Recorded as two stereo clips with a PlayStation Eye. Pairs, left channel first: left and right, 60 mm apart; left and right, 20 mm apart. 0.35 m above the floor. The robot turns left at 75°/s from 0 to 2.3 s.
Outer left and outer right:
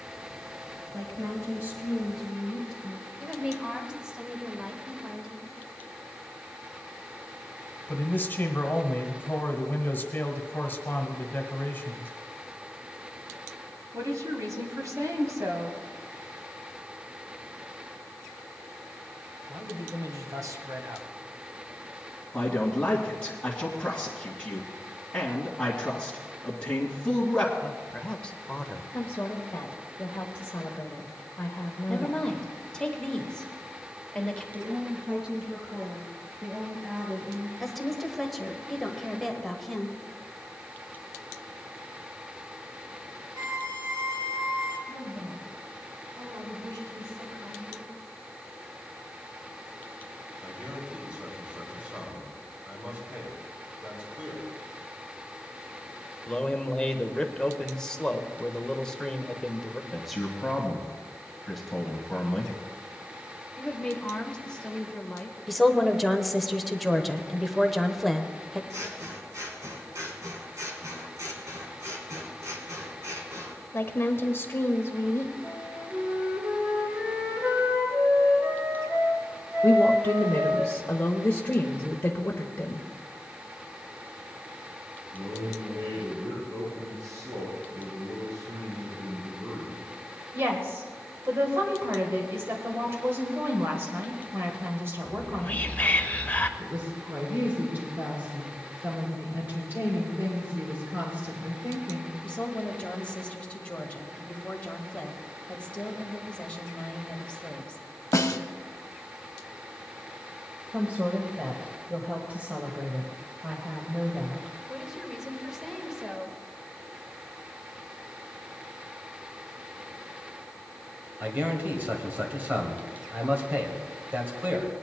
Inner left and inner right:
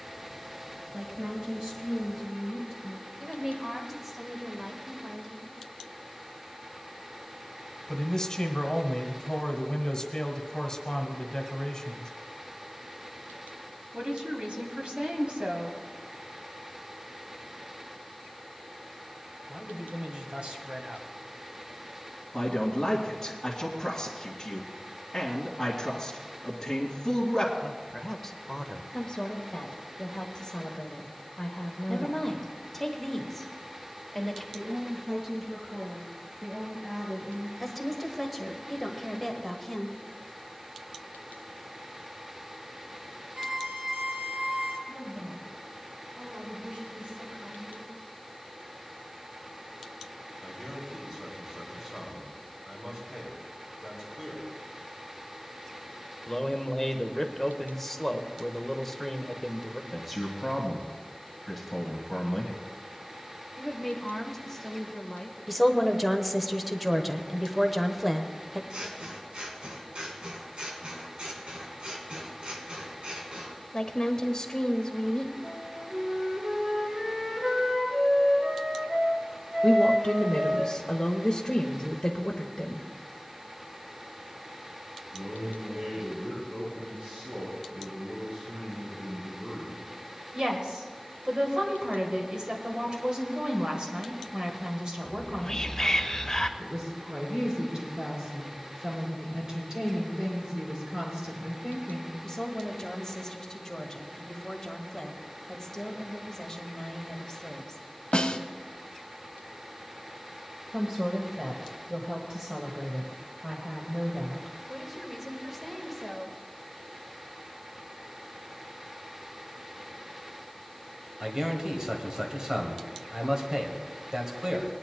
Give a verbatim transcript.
like mountain streams in wintertime. It would make art study the light comparison. But in this chamber only, the floor of the windows failed to correspond with the decorations. What is your reason for saying so? Why would the image thus spread out? I don't like it. I shall prosecute you. And, I trust, obtain full rep- Perhaps Otto. Some sort of bet will help to celebrate it. I have no... Never mind. Take these. And the... They only heightened her color. They only added in... As to Mister Fletcher, you don't care a bit about him. Oh, no. Oh, I would wish to be so kind. I guarantee such and such a sum. I must pay it. That's clear. Below him lay the ripped-open slope where the little stream had been diverted. That's your problem, Chris told him firmly. You have made arms the study of your life. He sold one of John's sisters to Georgia, and before John fled, had... Like mountain streams, we meet. We walked in the meadows, along the streams that watered them. Yes, but the funny part of it is that the watch wasn't going last night when I planned to start work on it. It was quite easy to fasten some of the entertaining things he was constantly thinking. He sold one of John's sisters to Georgia, and before John fled, had still in her possession nine head of slaves. Some sort of bet will help to celebrate it. I have no doubt. What is your reason for saying so? I guarantee such and such a sum. I must pay it. That's clear.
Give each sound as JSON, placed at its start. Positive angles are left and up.
{"t": 0.9, "sound": "a woman speaking", "azimuth_deg": -70, "distance_m": 2.0}
{"t": 3.2, "sound": "a woman speaking", "side_deg": -15, "distance_m": 1.5}
{"t": 7.9, "sound": "a man speaking", "side_deg": 30, "distance_m": 1.6}
{"t": 13.9, "sound": "a woman speaking", "side_deg": -60, "distance_m": 1.9}
{"t": 19.5, "sound": "a man speaking", "side_deg": -60, "distance_m": 1.9}
{"t": 22.3, "sound": "a man speaking", "side_deg": 15, "distance_m": 2.0}
{"t": 27.6, "sound": "a man speaking", "side_deg": 15, "distance_m": 0.8}
{"t": 28.9, "sound": "a woman speaking", "side_deg": 30, "distance_m": 1.2}
{"t": 31.9, "sound": "a woman speaking", "side_deg": 10, "distance_m": 1.4}
{"t": 34.5, "sound": "a woman speaking", "side_deg": -20, "distance_m": 5.5}
{"t": 37.6, "sound": "a woman speaking", "side_deg": 0, "distance_m": 1.5}
{"t": 43.4, "sound": "a violin", "side_deg": -80, "distance_m": 2.0}
{"t": 44.9, "sound": "a woman speaking", "side_deg": -70, "distance_m": 3.0}
{"t": 50.4, "sound": "a man speaking", "side_deg": -25, "distance_m": 4.0}
{"t": 56.3, "sound": "a man speaking", "side_deg": 10, "distance_m": 0.9}
{"t": 59.9, "sound": "a man speaking", "side_deg": 0, "distance_m": 2.5}
{"t": 63.6, "sound": "a woman speaking", "side_deg": 15, "distance_m": 0.8}
{"t": 65.5, "sound": "a woman speaking", "side_deg": 0, "distance_m": 0.9}
{"t": 68.7, "sound": "scissors", "side_deg": -55, "distance_m": 2.0}
{"t": 73.7, "sound": "a woman speaking", "side_deg": 40, "distance_m": 1.1}
{"t": 75.4, "sound": "a flute", "side_deg": -40, "distance_m": 4.0}
{"t": 79.6, "sound": "a woman speaking", "side_deg": 25, "distance_m": 1.0}
{"t": 85.1, "sound": "a man speaking", "side_deg": -75, "distance_m": 7.0}
{"t": 90.3, "sound": "a woman speaking", "side_deg": -40, "distance_m": 1.9}
{"t": 95.0, "sound": "whispering", "side_deg": 25, "distance_m": 0.9}
{"t": 96.6, "sound": "a woman speaking", "side_deg": -30, "distance_m": 4.5}
{"t": 102.2, "sound": "a woman speaking", "side_deg": 20, "distance_m": 1.7}
{"t": 108.1, "sound": "a snare drum", "side_deg": 60, "distance_m": 1.1}
{"t": 110.7, "sound": "a woman speaking", "side_deg": -25, "distance_m": 1.6}
{"t": 114.7, "sound": "a woman speaking", "side_deg": -5, "distance_m": 1.4}
{"t": 121.2, "sound": "a man speaking", "side_deg": -30, "distance_m": 1.7}